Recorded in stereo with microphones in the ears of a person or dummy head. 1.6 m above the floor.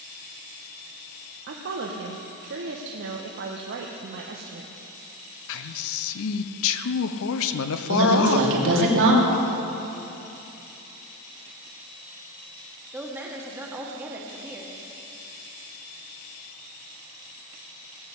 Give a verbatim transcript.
I followed you, curious to know if I was right in my estimate. I see two horsemen afar Looks like it, off. does it not? Those banners have not altogether disappeared.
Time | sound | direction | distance
1.5 | a woman speaking | 65° right (ahead or behind) | 1.1 m
5.5 | a man speaking | 75° left (ahead or behind) | 1.0 m
7.9 | a woman speaking | 70° right (ahead or behind) | 3.5 m
12.9 | a woman speaking | 10° right (ahead or behind) | 1.3 m